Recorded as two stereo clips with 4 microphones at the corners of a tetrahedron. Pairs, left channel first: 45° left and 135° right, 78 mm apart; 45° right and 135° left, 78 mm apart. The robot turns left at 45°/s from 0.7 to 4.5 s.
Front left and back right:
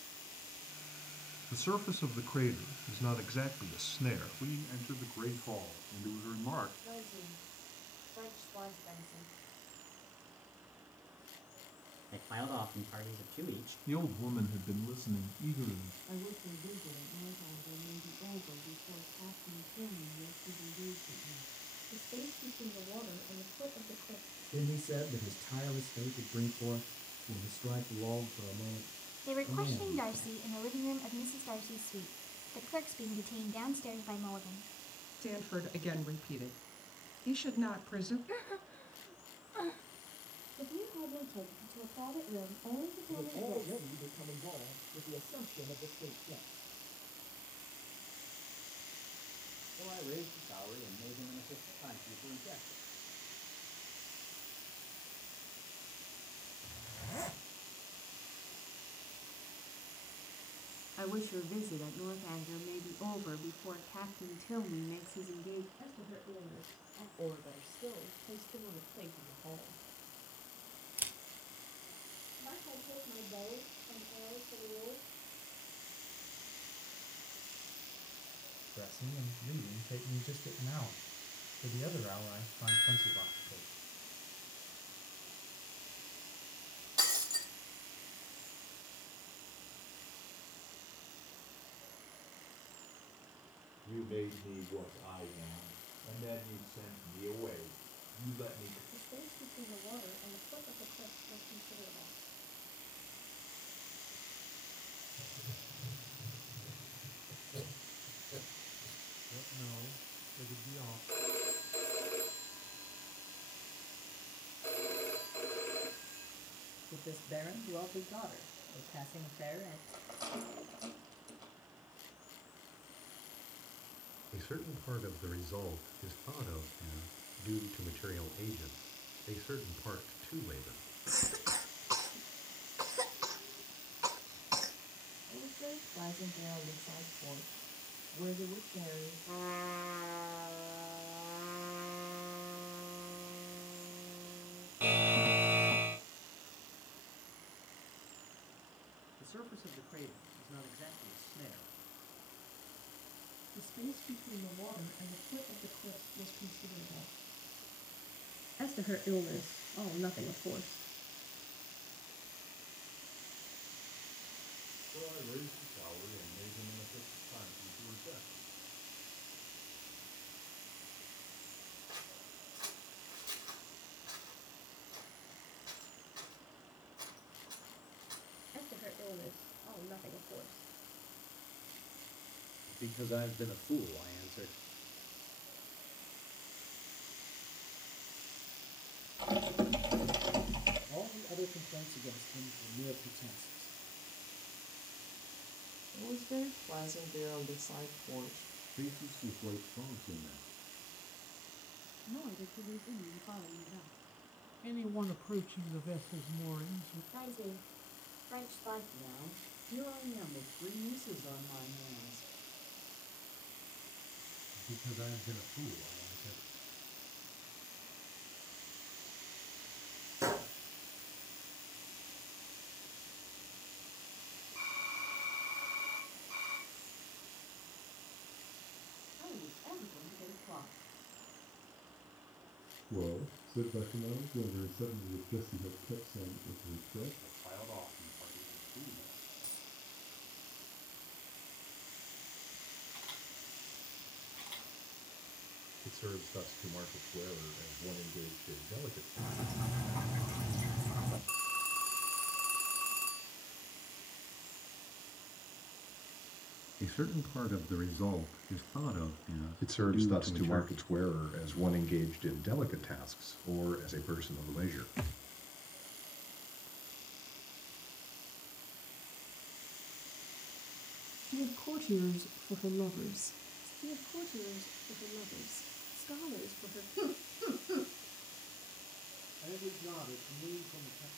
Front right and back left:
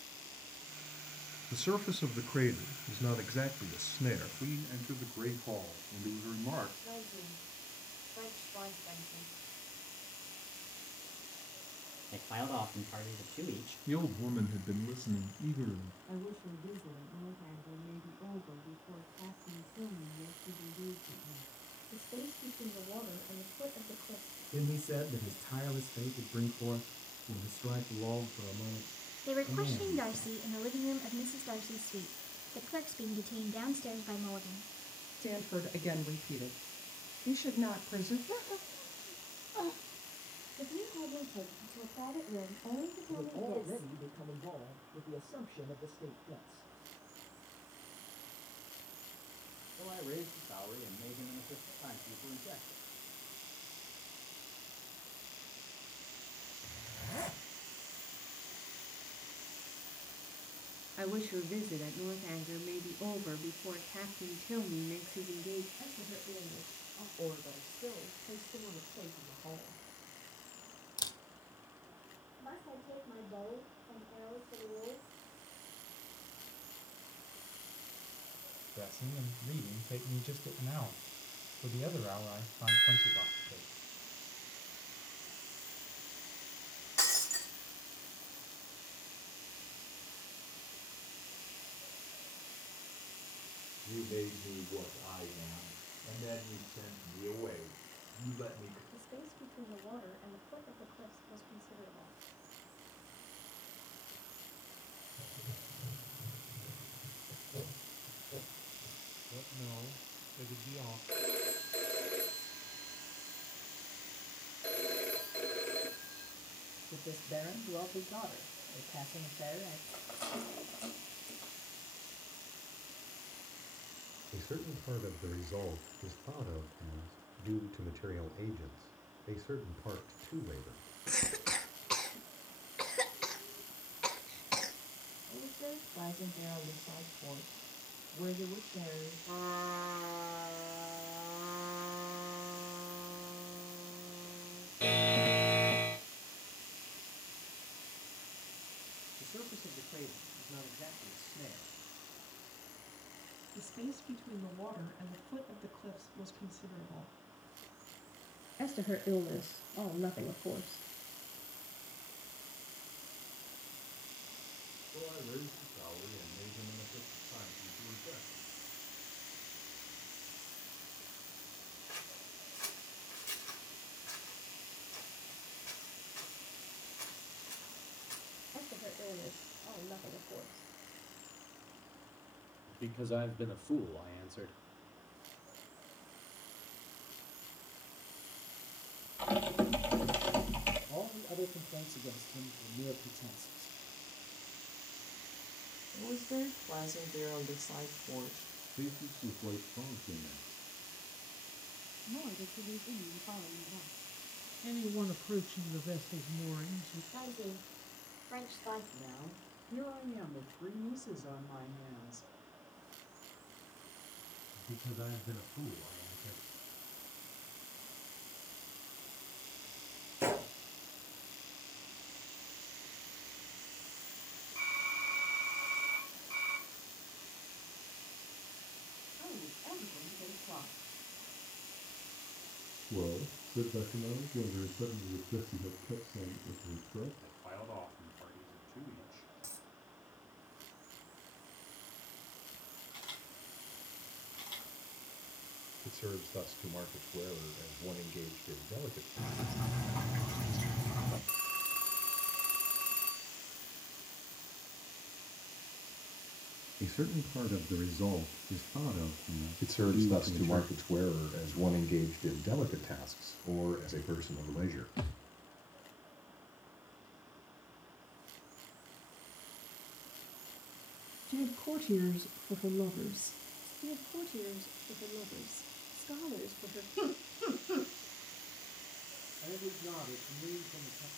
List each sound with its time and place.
1.5 s a man speaking: 65° left, 1.2 m; by 4.4 s 65° right, 1.2 m
4.4 s a man speaking: 90° left, 1.3 m; by 6.7 s 85° left, 1.3 m
6.8 s a woman speaking: 90° right, 7 m
12.1 s a man speaking: 90° right, 2.5 m
13.9 s a man speaking: 10° left, 1.6 m
16.1 s a woman speaking: 100° right, 7 m
21.9 s a woman speaking: 105° right, 6 m
24.5 s a man speaking: 100° right, 6 m
29.3 s a woman speaking: 10° left, 1.3 m
35.2 s a woman speaking: 30° right, 2 m
38.3 s a gasp: 20° right, 1.0 m
40.6 s a woman speaking: 70° right, 5.5 m
43.1 s a man speaking: 100° right, 8.5 m
49.8 s a man speaking: 75° right, 5.5 m
56.6 s a zipper: 5° right, 1.8 m
61.0 s a woman speaking: 70° left, 1.3 m
65.8 s a woman speaking: 105° right, 5 m
67.2 s a woman speaking: 55° right, 3.5 m
71.0 s a camera shutter: 70° right, 0.9 m
72.4 s a woman speaking: 100° right, 3.5 m
78.8 s a man speaking: 25° left, 2.5 m
82.7 s a chime: 25° left, 2 m
87.0 s breaking glass: 100° right, 3 m
93.8 s a man speaking: 50° right, 4 m
98.9 s a woman speaking: 80° right, 6.5 m
105.2 s writing: 40° right, 2 m
109.3 s a man speaking: 30° left, 2.5 m
111.1 s a phone ringing: 10° left, 1.1 m
116.9 s a man speaking: 70° right, 3 m
119.9 s a rattle: 95° right, 5.5 m
124.3 s a man speaking: 125° left, 1.8 m
131.1 s a cough: 120° right, 1.5 m
135.3 s a woman speaking: 80° right, 9 m
139.3 s a trumpet: 30° right, 2 m
144.8 s a buzzer: 95° right, 0.8 m
149.2 s a man speaking: 80° right, 2.5 m
153.6 s a woman speaking: 35° left, 2.5 m
158.6 s a woman speaking: 10° right, 2.5 m
164.9 s a man speaking: 70° right, 7 m
171.9 s scissors: 100° right, 4.5 m
178.5 s a woman speaking: 65° right, 2.5 m
182.7 s a man speaking: 5° left, 2.5 m
189.2 s typing on a keyboard: 110° right, 1.9 m
190.9 s a man speaking: 70° right, 3 m
195.9 s a woman speaking: 80° right, 4 m
198.8 s a man speaking: 100° right, 2 m
202.1 s a woman speaking: 5° right, 2.5 m
204.6 s a man speaking: 20° left, 1.2 m
207.1 s a woman speaking: 80° right, 9 m
208.9 s a woman speaking: 80° right, 5.5 m
214.6 s a man speaking: 100° right, 6.5 m
220.2 s a gunshot: 175° right, 0.7 m
224.6 s typing on a keyboard: 80° right, 7 m
229.2 s a woman speaking: 95° right, 7 m
232.9 s a man speaking: 110° right, 3.5 m
237.2 s a man speaking: 85° right, 5 m
239.4 s a dropped coin: 80° left, 0.9 m
242.9 s a camera shutter: 60° right, 5.5 m
245.8 s a man speaking: 150° right, 1.7 m
249.2 s dripping: 85° right, 8.5 m
251.3 s a phone ringing: 15° left, 1.2 m
256.8 s a man speaking: 105° left, 1.8 m
259.6 s a man speaking: 35° right, 2.5 m
265.0 s a thud: 40° right, 1.1 m
271.3 s a woman speaking: 10° left, 1.7 m
273.8 s a woman speaking: 65° left, 1.4 m
277.0 s laughter: 115° right, 3 m
279.4 s a man speaking: 75° right, 3 m